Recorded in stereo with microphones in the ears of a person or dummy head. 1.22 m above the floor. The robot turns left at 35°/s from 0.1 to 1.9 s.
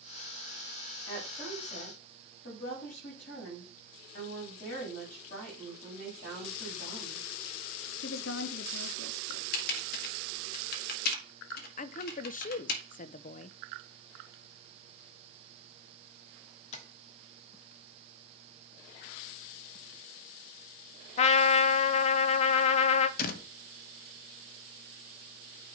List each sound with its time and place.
1.1 s a woman speaking: 25° left (ahead or behind), 6 m; by 7.3 s 55° left (ahead or behind), 6 m
8.0 s a woman speaking: 65° left (ahead or behind), 1.0 m
9.5 s typing on a keyboard: 65° left (ahead or behind), 1.8 m
11.8 s a woman speaking: 40° left (ahead or behind), 0.5 m
16.7 s tapping: 45° left (ahead or behind), 1.4 m
21.2 s a trumpet: 45° left (ahead or behind), 0.6 m
23.2 s a door slam: 55° left (ahead or behind), 0.9 m